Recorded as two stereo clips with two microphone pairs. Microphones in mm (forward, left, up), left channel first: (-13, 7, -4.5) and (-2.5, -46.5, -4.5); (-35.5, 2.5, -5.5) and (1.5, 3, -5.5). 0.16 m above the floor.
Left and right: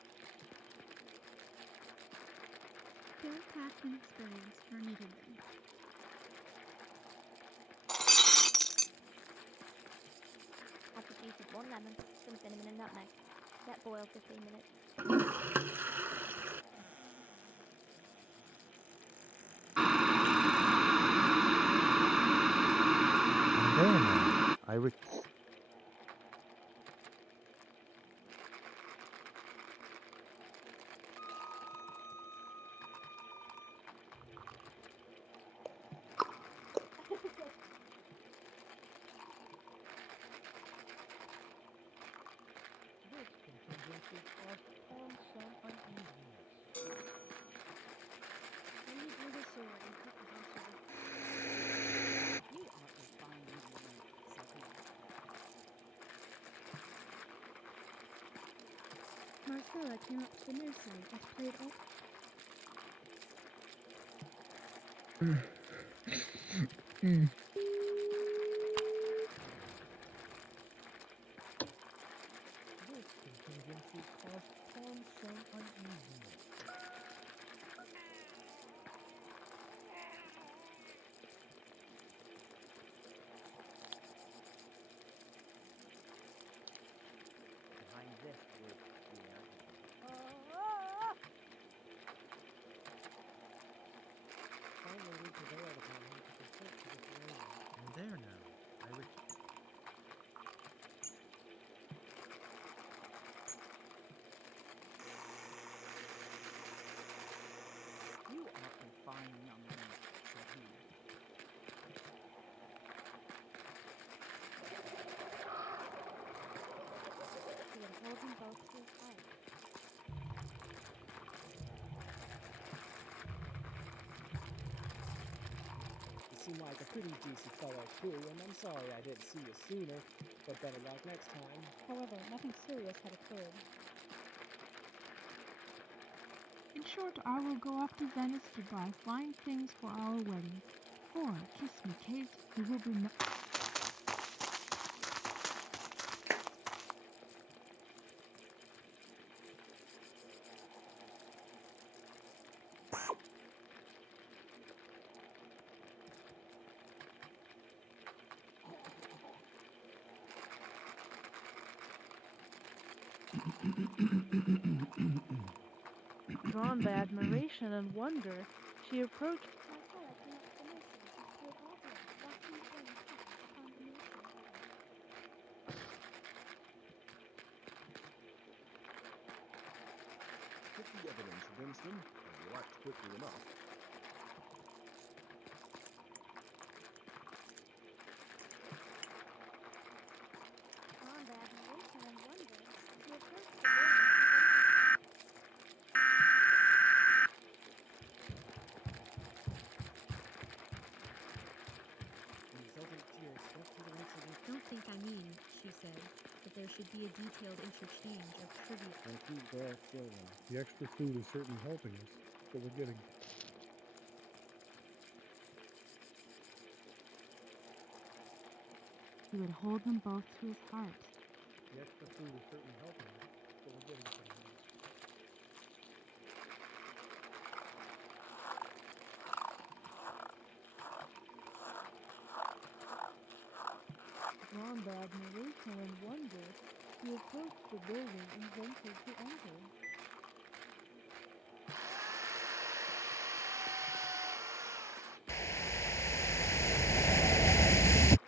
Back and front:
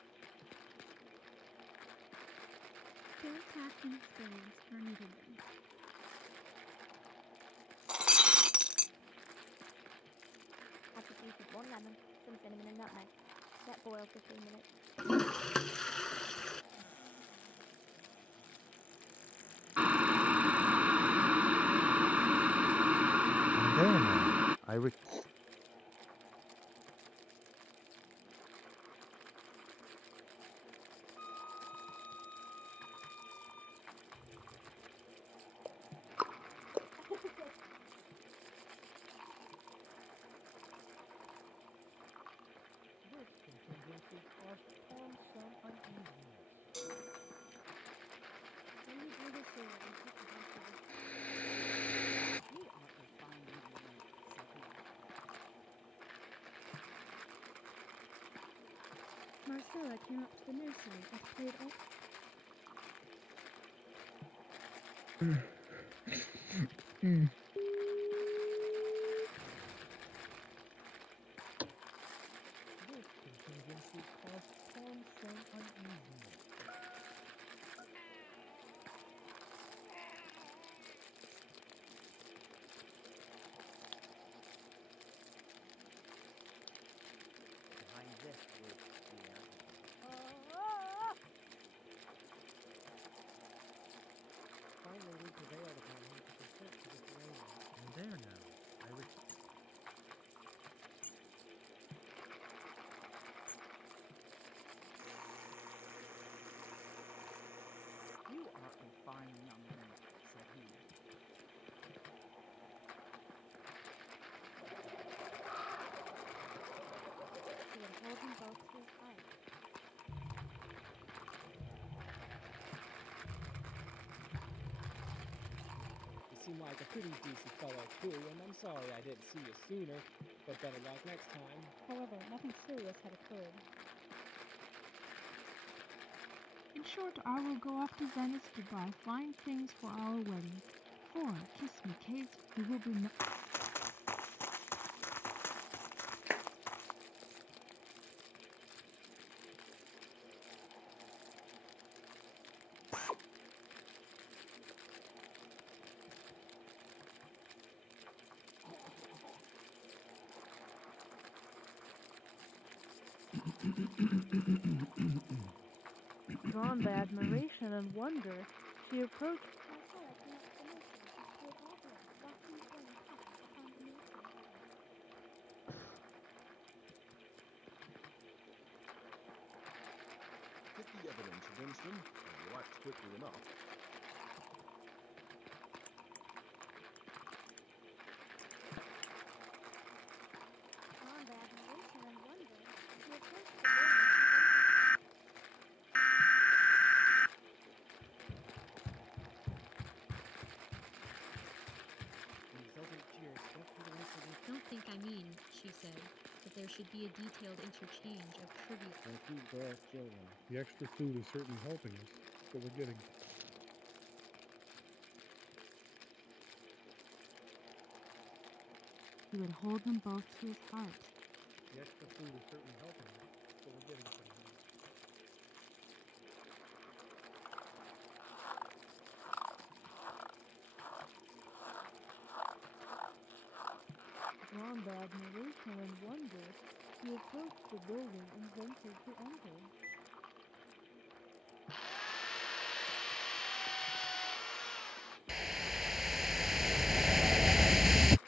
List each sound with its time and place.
3.2 s a woman speaking: 35° right; by 5.5 s 15° left
7.9 s breaking glass: 25° left
10.9 s a woman speaking: 160° right
15.0 s a toilet flushing: 110° right
16.7 s a cupboard door: 140° right
19.8 s boiling: 5° right
23.6 s a man speaking: 110° right
25.1 s writing: 75° right
31.2 s a flute: 140° left
34.1 s an explosion: 135° right
35.6 s ticking: 5° left
37.0 s laughter: 35° left
43.0 s a man speaking: 20° right
46.7 s a chime: 80° left
48.9 s a woman speaking: 30° left
50.9 s a hair dryer: 135° left
52.5 s a woman speaking: 155° right
59.5 s a woman speaking: 160° left
65.2 s crying: 15° right
67.6 s an alarm: straight behind
69.4 s keys jangling: 45° left
72.8 s a man speaking: straight behind
76.6 s a chime: 5° left
78.0 s a baby crying: 125° right
83.5 s a pop: 135° right
87.8 s a man speaking: 40° right
90.0 s a scream: 135° right
94.8 s a man speaking: 85° right
97.8 s a man speaking: straight ahead
99.3 s hammering: 140° left
105.0 s a buzzer: 5° left
108.3 s a woman speaking: 125° right
114.6 s a bird: 85° right
117.7 s a woman speaking: 70° right
120.1 s an explosion: 45° left
126.3 s a man speaking: 125° left
131.9 s a woman speaking: 35° left
136.8 s a woman speaking: 50° right
143.2 s running footsteps: straight behind; by 147.0 s 165° right
146.3 s a clap: 40° right
152.9 s a drill: 120° right
158.6 s a cough: 120° left
163.3 s a cough: 175° right
166.4 s a woman speaking: 175° right
169.7 s a woman speaking: 145° right
175.7 s breathing: 170° left
180.8 s a man speaking: 85° right
185.8 s crushing: 135° right
190.9 s a woman speaking: 5° right
193.6 s an alarm: 145° left
198.0 s running footsteps: 165° left; by 202.4 s 35° left
202.5 s a man speaking: 125° left
204.5 s a woman speaking: 100° left
209.0 s a man speaking: 75° left
210.5 s a man speaking: 85° right
213.2 s a dropped coin: 35° left
219.3 s a woman speaking: 100° right
221.7 s a man speaking: 65° right
223.7 s crumpling: 165° left
227.4 s a zipper: 150° left
234.4 s a woman speaking: 115° left
239.8 s a microwave: straight ahead
241.7 s a drill: 105° right
245.3 s a whoosh: 80° left